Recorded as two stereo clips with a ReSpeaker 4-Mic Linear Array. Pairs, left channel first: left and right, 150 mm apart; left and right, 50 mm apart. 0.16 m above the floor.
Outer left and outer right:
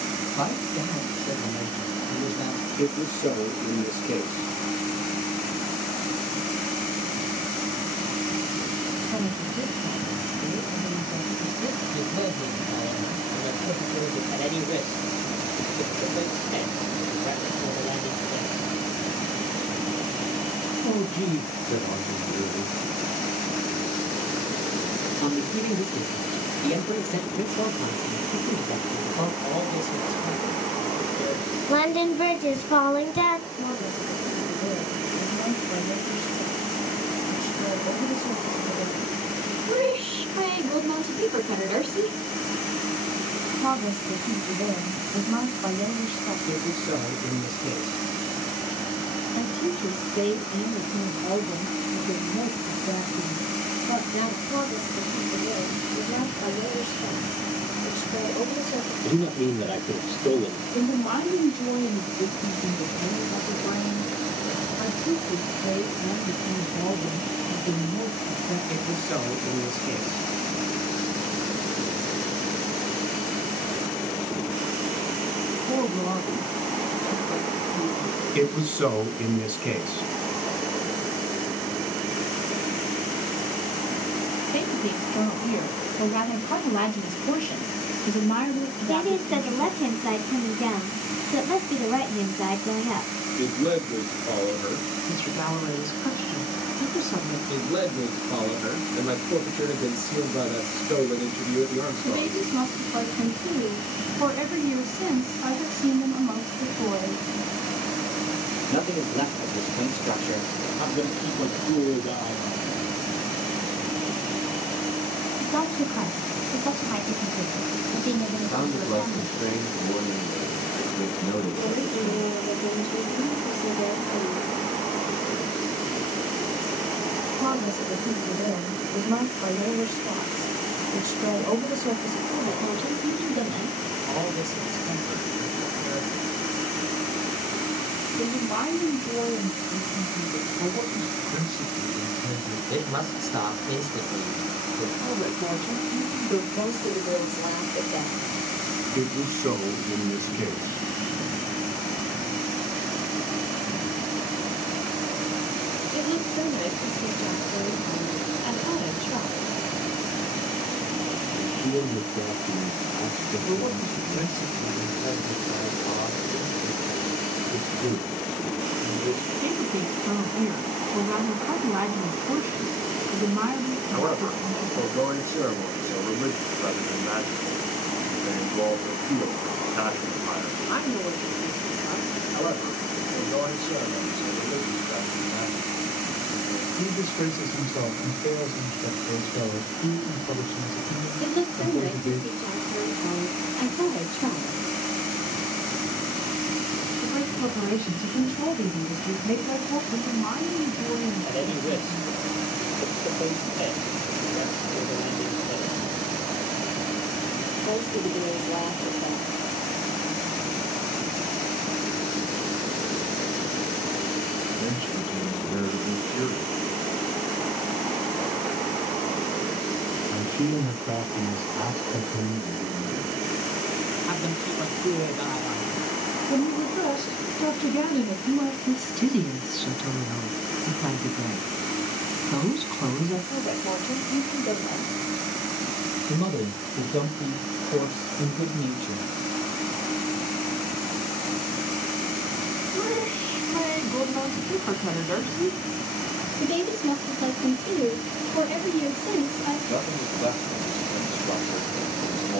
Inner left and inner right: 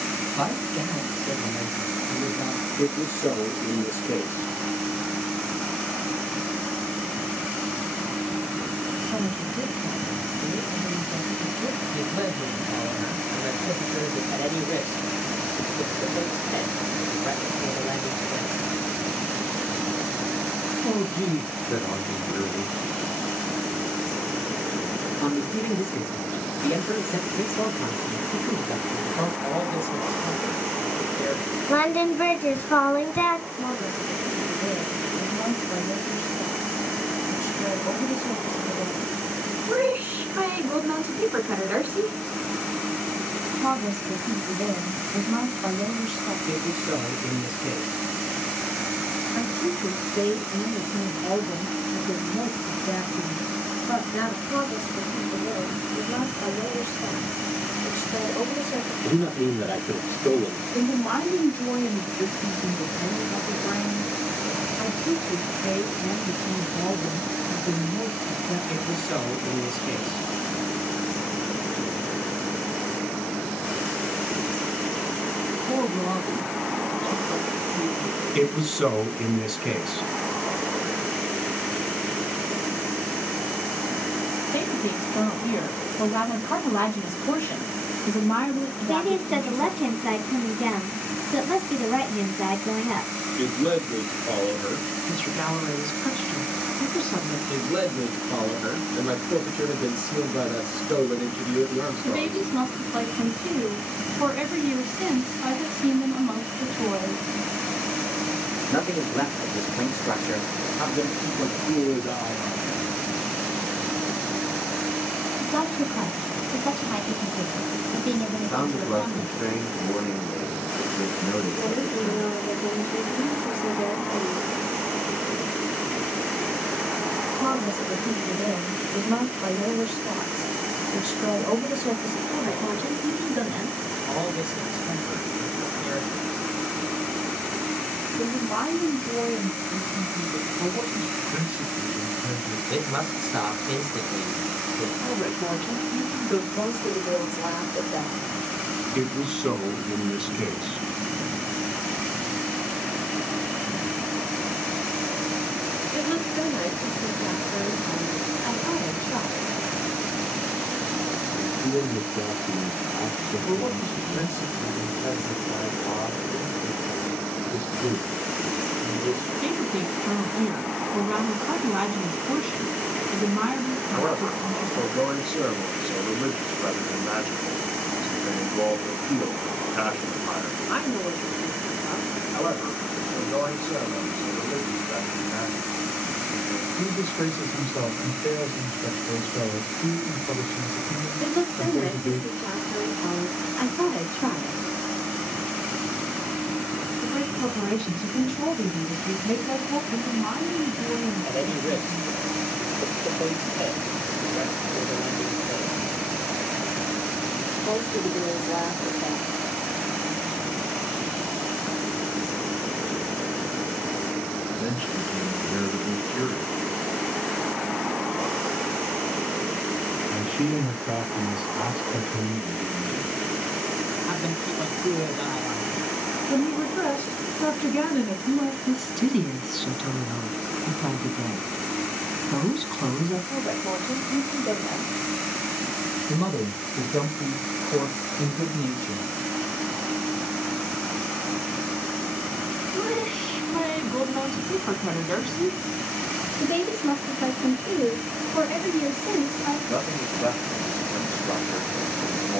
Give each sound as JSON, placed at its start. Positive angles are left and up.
{"t": 0.4, "sound": "a man speaking", "side_deg": 20, "distance_m": 1.9}
{"t": 2.8, "sound": "a man speaking", "side_deg": 60, "distance_m": 2.5}
{"t": 9.0, "sound": "a woman speaking", "side_deg": -5, "distance_m": 1.1}
{"t": 11.9, "sound": "a man speaking", "side_deg": -40, "distance_m": 2.0}
{"t": 14.3, "sound": "a man speaking", "side_deg": 50, "distance_m": 3.0}
{"t": 20.8, "sound": "a man speaking", "side_deg": 60, "distance_m": 2.0}
{"t": 25.2, "sound": "a man speaking", "side_deg": 50, "distance_m": 2.0}
{"t": 29.4, "sound": "a man speaking", "side_deg": 50, "distance_m": 1.9}
{"t": 31.7, "sound": "singing", "side_deg": 40, "distance_m": 0.6}
{"t": 33.5, "sound": "a woman speaking", "side_deg": 65, "distance_m": 3.5}
{"t": 39.7, "sound": "a woman speaking", "side_deg": -40, "distance_m": 1.3}
{"t": 43.6, "sound": "a woman speaking", "side_deg": -5, "distance_m": 1.0}
{"t": 46.5, "sound": "a man speaking", "side_deg": -30, "distance_m": 1.4}
{"t": 49.3, "sound": "a woman speaking", "side_deg": 50, "distance_m": 1.8}
{"t": 54.5, "sound": "a woman speaking", "side_deg": 60, "distance_m": 3.0}
{"t": 59.0, "sound": "a man speaking", "side_deg": 50, "distance_m": 2.5}
{"t": 60.7, "sound": "a woman speaking", "side_deg": 40, "distance_m": 2.5}
{"t": 64.8, "sound": "a woman speaking", "side_deg": 30, "distance_m": 1.1}
{"t": 68.7, "sound": "a man speaking", "side_deg": 5, "distance_m": 1.2}
{"t": 75.7, "sound": "a woman speaking", "side_deg": 20, "distance_m": 1.8}
{"t": 78.3, "sound": "a man speaking", "side_deg": -10, "distance_m": 1.0}
{"t": 84.5, "sound": "a woman speaking", "side_deg": 65, "distance_m": 3.0}
{"t": 88.9, "sound": "a woman speaking", "side_deg": -5, "distance_m": 1.2}
{"t": 93.4, "sound": "a man speaking", "side_deg": 25, "distance_m": 2.0}
{"t": 95.1, "sound": "a woman speaking", "side_deg": 20, "distance_m": 1.6}
{"t": 97.5, "sound": "a man speaking", "side_deg": -15, "distance_m": 1.6}
{"t": 102.0, "sound": "a woman speaking", "side_deg": -25, "distance_m": 1.3}
{"t": 108.7, "sound": "a man speaking", "side_deg": 55, "distance_m": 2.5}
{"t": 110.8, "sound": "a man speaking", "side_deg": 50, "distance_m": 2.0}
{"t": 115.4, "sound": "a woman speaking", "side_deg": 10, "distance_m": 1.5}
{"t": 118.3, "sound": "a man speaking", "side_deg": 30, "distance_m": 1.4}
{"t": 121.5, "sound": "a woman speaking", "side_deg": 45, "distance_m": 3.0}
{"t": 127.3, "sound": "a woman speaking", "side_deg": -25, "distance_m": 1.1}
{"t": 132.3, "sound": "a woman speaking", "side_deg": -40, "distance_m": 2.0}
{"t": 134.1, "sound": "a man speaking", "side_deg": -25, "distance_m": 1.0}
{"t": 138.2, "sound": "a woman speaking", "side_deg": 20, "distance_m": 1.6}
{"t": 140.6, "sound": "a man speaking", "side_deg": -30, "distance_m": 1.4}
{"t": 142.7, "sound": "a man speaking", "side_deg": -25, "distance_m": 1.6}
{"t": 145.0, "sound": "a woman speaking", "side_deg": 25, "distance_m": 1.9}
{"t": 146.5, "sound": "a woman speaking", "side_deg": 45, "distance_m": 3.5}
{"t": 148.9, "sound": "a man speaking", "side_deg": -20, "distance_m": 1.1}
{"t": 155.9, "sound": "a woman speaking", "side_deg": 45, "distance_m": 2.5}
{"t": 161.3, "sound": "a man speaking", "side_deg": 45, "distance_m": 2.5}
{"t": 163.4, "sound": "a man speaking", "side_deg": 65, "distance_m": 3.0}
{"t": 169.4, "sound": "a woman speaking", "side_deg": -15, "distance_m": 1.3}
{"t": 173.9, "sound": "a man speaking", "side_deg": -15, "distance_m": 1.4}
{"t": 180.7, "sound": "a woman speaking", "side_deg": 25, "distance_m": 1.3}
{"t": 182.3, "sound": "a man speaking", "side_deg": 40, "distance_m": 3.0}
{"t": 186.8, "sound": "a man speaking", "side_deg": 60, "distance_m": 3.5}
{"t": 191.2, "sound": "a woman speaking", "side_deg": 55, "distance_m": 2.5}
{"t": 197.0, "sound": "a woman speaking", "side_deg": 15, "distance_m": 1.5}
{"t": 199.9, "sound": "a woman speaking", "side_deg": 15, "distance_m": 1.6}
{"t": 201.2, "sound": "a man speaking", "side_deg": 50, "distance_m": 3.0}
{"t": 207.6, "sound": "a woman speaking", "side_deg": 70, "distance_m": 3.0}
{"t": 214.6, "sound": "a man speaking", "side_deg": 30, "distance_m": 2.0}
{"t": 220.1, "sound": "a man speaking", "side_deg": -20, "distance_m": 1.5}
{"t": 224.1, "sound": "a man speaking", "side_deg": 5, "distance_m": 1.1}
{"t": 226.3, "sound": "a woman speaking", "side_deg": 35, "distance_m": 1.4}
{"t": 228.3, "sound": "a woman speaking", "side_deg": 0, "distance_m": 1.1}
{"t": 233.3, "sound": "a woman speaking", "side_deg": 65, "distance_m": 3.0}
{"t": 236.1, "sound": "a man speaking", "side_deg": 30, "distance_m": 2.5}
{"t": 242.7, "sound": "a woman speaking", "side_deg": 10, "distance_m": 1.0}
{"t": 246.4, "sound": "a woman speaking", "side_deg": 55, "distance_m": 2.5}
{"t": 249.7, "sound": "a man speaking", "side_deg": 45, "distance_m": 3.0}